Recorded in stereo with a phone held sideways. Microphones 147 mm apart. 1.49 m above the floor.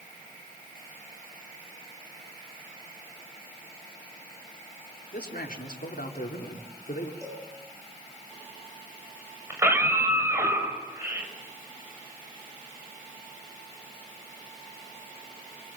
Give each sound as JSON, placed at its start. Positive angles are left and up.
{"t": 5.1, "sound": "a man speaking", "side_deg": 85, "distance_m": 4.0}
{"t": 7.2, "sound": "a cowbell", "side_deg": -20, "distance_m": 10.0}
{"t": 9.5, "sound": "a scream", "side_deg": -15, "distance_m": 6.5}